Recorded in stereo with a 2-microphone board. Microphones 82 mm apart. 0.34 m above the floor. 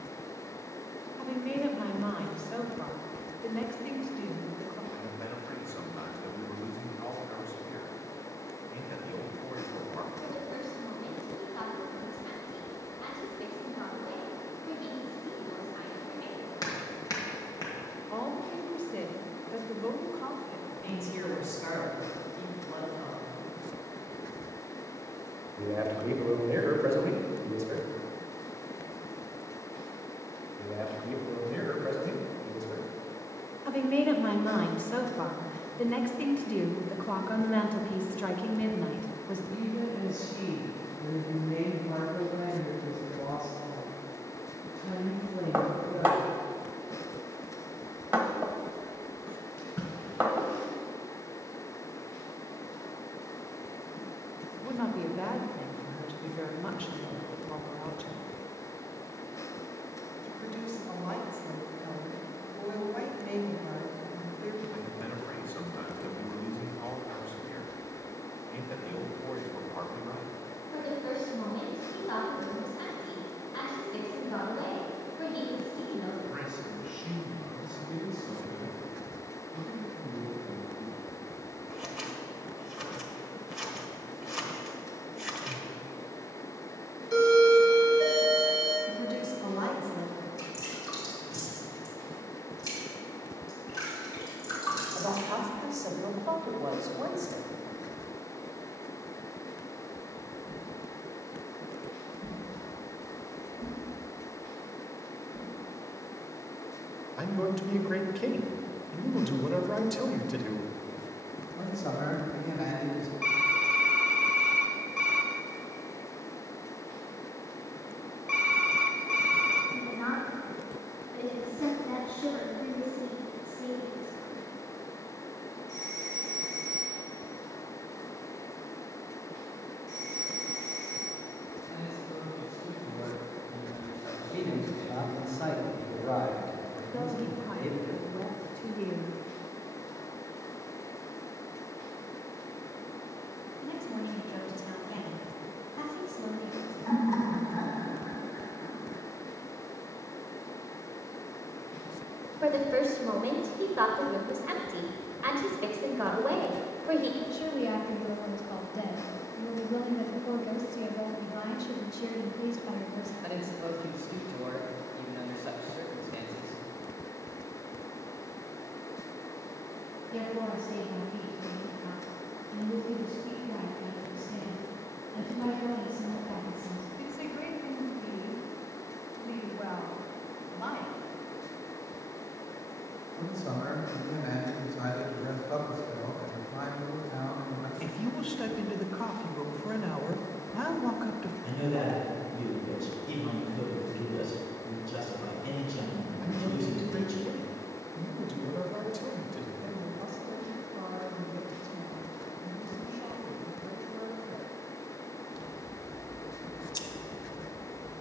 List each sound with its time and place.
1.2 s a woman speaking: 10° left (ahead or behind), 1.1 m
4.9 s a man speaking: 35° left (ahead or behind), 1.2 m
10.2 s a woman speaking: 55° left (ahead or behind), 3 m
16.6 s hammering: 50° left (ahead or behind), 1.7 m
18.1 s a woman speaking: 20° left (ahead or behind), 0.9 m
20.7 s a man speaking: 30° left (ahead or behind), 2.5 m
25.6 s a man speaking: 35° right (ahead or behind), 1.0 m
30.6 s a man speaking: 5° left (ahead or behind), 1.7 m
33.6 s a woman speaking: 20° left (ahead or behind), 0.9 m
39.5 s a woman speaking: 35° left (ahead or behind), 3.5 m
45.5 s dishes clattering: 25° right (ahead or behind), 1.1 m
49.6 s a splash: 30° left (ahead or behind), 2.5 m
54.5 s a woman speaking: 15° left (ahead or behind), 0.9 m
60.2 s a woman speaking: 20° left (ahead or behind), 1.8 m
64.7 s a man speaking: 25° left (ahead or behind), 1.2 m
70.7 s a woman speaking: 60° left (ahead or behind), 2.5 m
76.3 s a man speaking: 5° right (ahead or behind), 1.6 m
77.7 s a man speaking: 55° left (ahead or behind), 2.5 m
81.7 s scissors: 5° right (ahead or behind), 1.2 m
87.1 s a doorbell: 55° left (ahead or behind), 2.5 m
88.9 s a woman speaking: 70° left (ahead or behind), 2.5 m
90.4 s dripping: 50° left (ahead or behind), 2.5 m
95.0 s a woman speaking: 40° right (ahead or behind), 1.2 m
100.5 s a whoosh: 75° left (ahead or behind), 3.5 m
107.2 s a man speaking: 5° left (ahead or behind), 0.9 m
111.5 s a man speaking: 45° left (ahead or behind), 2 m
113.2 s typing on a keyboard: centre (ahead or behind), 1.6 m
119.7 s a woman speaking: 20° left (ahead or behind), 3 m
125.7 s a doorbell: 55° left (ahead or behind), 2.5 m
131.7 s a man speaking: 35° left (ahead or behind), 1.6 m
134.2 s a man speaking: 35° left (ahead or behind), 2.0 m
136.9 s a woman speaking: 20° left (ahead or behind), 0.8 m
143.6 s a woman speaking: 50° left (ahead or behind), 1.9 m
146.8 s laughter: 30° left (ahead or behind), 2 m
152.4 s a woman speaking: 30° right (ahead or behind), 1.1 m
157.3 s a woman speaking: 50° left (ahead or behind), 1.5 m
163.2 s a man speaking: 30° right (ahead or behind), 1.1 m
170.1 s a woman speaking: 20° left (ahead or behind), 2.5 m
177.0 s a woman speaking: 35° left (ahead or behind), 1.5 m
183.1 s a man speaking: 45° left (ahead or behind), 1.9 m
187.8 s a man speaking: 10° left (ahead or behind), 0.9 m
191.4 s a man speaking: 45° left (ahead or behind), 3.5 m
196.2 s a man speaking: centre (ahead or behind), 1.4 m
199.6 s a woman speaking: 40° right (ahead or behind), 1.5 m
205.3 s scissors: 60° left (ahead or behind), 0.7 m